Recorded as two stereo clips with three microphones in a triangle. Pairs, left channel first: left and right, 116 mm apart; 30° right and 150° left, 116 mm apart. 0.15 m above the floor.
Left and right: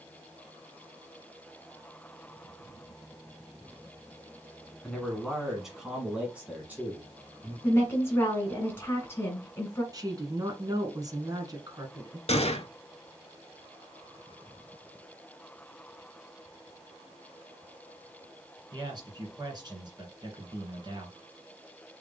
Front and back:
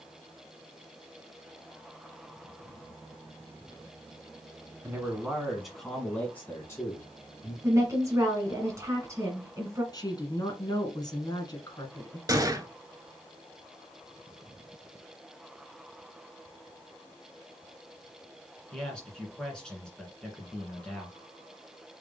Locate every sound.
4.8 s a man speaking: 165° left, 1.5 m; by 7.5 s 35° right, 1.7 m
7.6 s a woman speaking: 130° left, 1.7 m
9.9 s a woman speaking: 55° right, 1.4 m
12.3 s a gunshot: 95° left, 0.6 m
18.7 s a man speaking: 110° right, 2 m